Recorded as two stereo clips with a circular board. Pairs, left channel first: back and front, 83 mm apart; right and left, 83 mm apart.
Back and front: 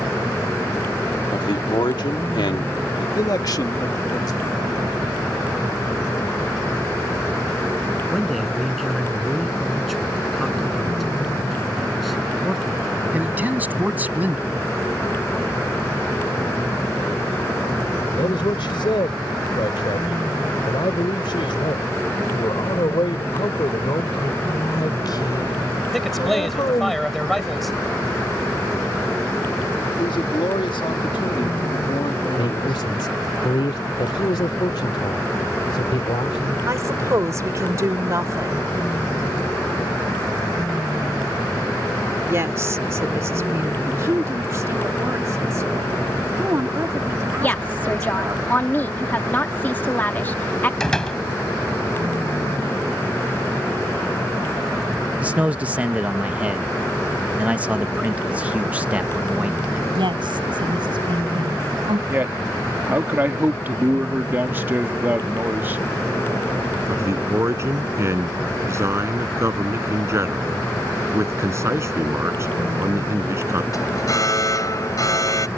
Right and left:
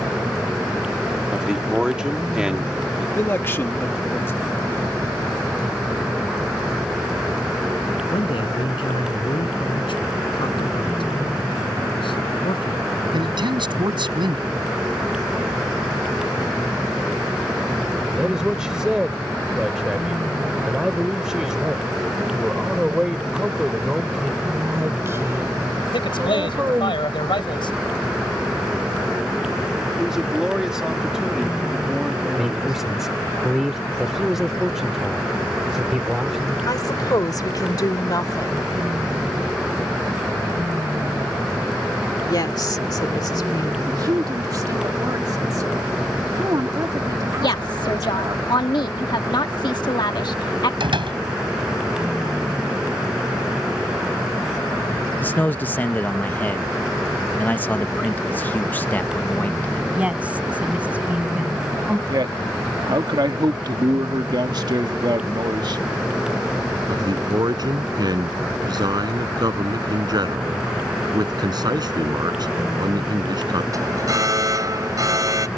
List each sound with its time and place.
1.3 s a man speaking: 170° left
3.1 s a man speaking: 150° right
8.1 s a man speaking: 90° right
13.1 s a man speaking: 70° left
18.2 s a man speaking: 170° left
24.4 s a woman speaking: 150° left
25.9 s a man speaking: 90° right
30.0 s a man speaking: 175° left
32.4 s a man speaking: 175° left
36.7 s a woman speaking: 50° right
42.2 s a woman speaking: 55° right
43.9 s a woman speaking: 55° left
47.4 s a woman speaking: 115° right
50.8 s a door slam: 100° left
55.2 s a man speaking: 50° right
59.9 s a woman speaking: 15° left
62.1 s a man speaking: 65° left
66.9 s a man speaking: 55° left
73.7 s an alarm: 135° left